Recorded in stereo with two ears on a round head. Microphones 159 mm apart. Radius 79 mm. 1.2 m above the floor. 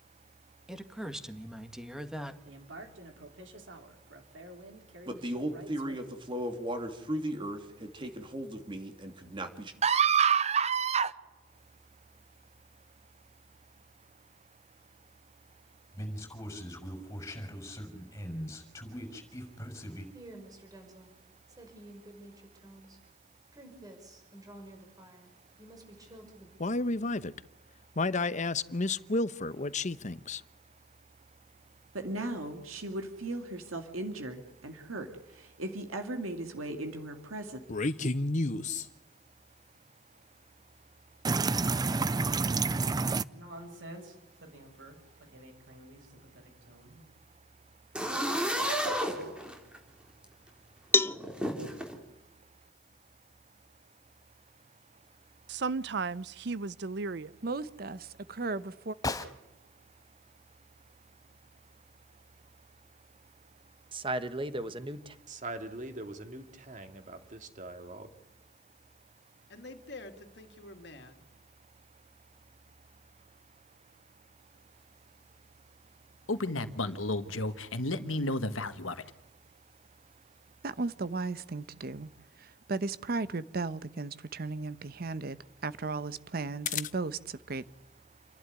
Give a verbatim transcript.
It occurs to me, my dear, that... They embarked in a propitious hour, for a fair wind carried... But the old theory of the flow of water through the earth had taken hold of me and could not be... Men's courses will foreshadow certain ends, to which, if persevered... Here, Mister Denzel, said he in good-natured tones. Drink this, and draw near the fire. You must be chilled to the... Why revive it? Might I ask Miss Wilfer what she thinks? But now she would feel herself injured and hurt if he ever made his way into her presence. Breaking news. Nonsense, said the Emperor, but in a kindly, sympathetic tone. Sometimes he was delirious. Most deaths occur before... Decidedly, there was a new t Decidedly, there was a new tang about this dialogue. And they dared to think you were mad. Open that bundle, old Joe, and let me know the value of it. That was the wise thing to do, but his pride rebelled against returning empty-handed after all his plans and boasts of great...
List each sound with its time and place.
0.7 s a woman speaking: 5° right (ahead or behind), 1.7 m
2.5 s a man speaking: 75° right (ahead or behind), 4 m
5.0 s a man speaking: 30° right (ahead or behind), 3 m
9.8 s a scream: 35° right (ahead or behind), 0.8 m
15.9 s a man speaking: 15° left (ahead or behind), 6.5 m
20.1 s a woman speaking: 20° right (ahead or behind), 5.5 m
26.6 s a man speaking: 40° left (ahead or behind), 0.8 m
31.9 s a woman speaking: 85° right, 2.5 m
37.7 s a man speaking: 45° left (ahead or behind), 0.9 m
41.2 s dripping: 20° right (ahead or behind), 0.5 m
43.3 s a man speaking: 75° right (ahead or behind), 7 m
48.0 s a zipper: 5° right (ahead or behind), 3.5 m
50.9 s a cowbell: 15° left (ahead or behind), 0.6 m
55.5 s a woman speaking: 65° right (ahead or behind), 0.7 m
57.4 s a woman speaking: 55° right (ahead or behind), 1.0 m
59.0 s a gunshot: 20° left (ahead or behind), 1.3 m
63.9 s a man speaking: 30° right (ahead or behind), 1.4 m
65.3 s a man speaking: 45° right (ahead or behind), 2.5 m
69.5 s a man speaking: 65° left (ahead or behind), 2.5 m
76.3 s a man speaking: 80° left, 1.5 m
80.6 s a woman speaking: 55° right (ahead or behind), 0.9 m
86.7 s a camera shutter: 45° left (ahead or behind), 0.7 m